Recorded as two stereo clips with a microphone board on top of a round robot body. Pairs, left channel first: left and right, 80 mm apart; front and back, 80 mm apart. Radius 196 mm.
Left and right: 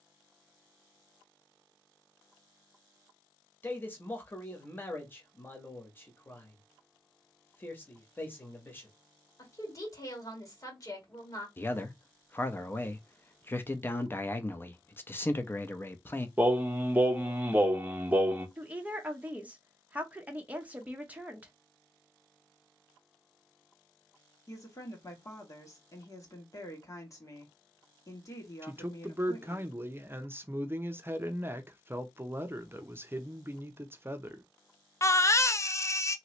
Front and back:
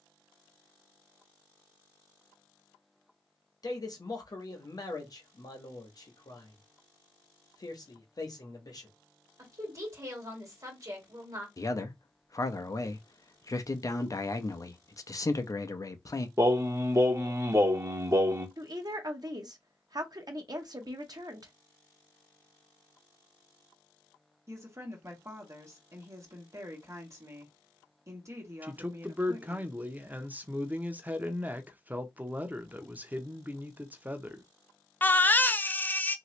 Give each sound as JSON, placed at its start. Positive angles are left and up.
{"t": 3.6, "sound": "a man speaking", "azimuth_deg": 30, "distance_m": 1.2}
{"t": 9.4, "sound": "a woman speaking", "azimuth_deg": 130, "distance_m": 2.0}
{"t": 11.6, "sound": "a man speaking", "azimuth_deg": 30, "distance_m": 0.8}
{"t": 16.4, "sound": "singing", "azimuth_deg": -150, "distance_m": 1.0}
{"t": 18.6, "sound": "a woman speaking", "azimuth_deg": -160, "distance_m": 0.9}
{"t": 24.5, "sound": "a woman speaking", "azimuth_deg": 130, "distance_m": 1.8}
{"t": 28.6, "sound": "a man speaking", "azimuth_deg": -125, "distance_m": 0.9}
{"t": 35.0, "sound": "a baby crying", "azimuth_deg": 60, "distance_m": 0.7}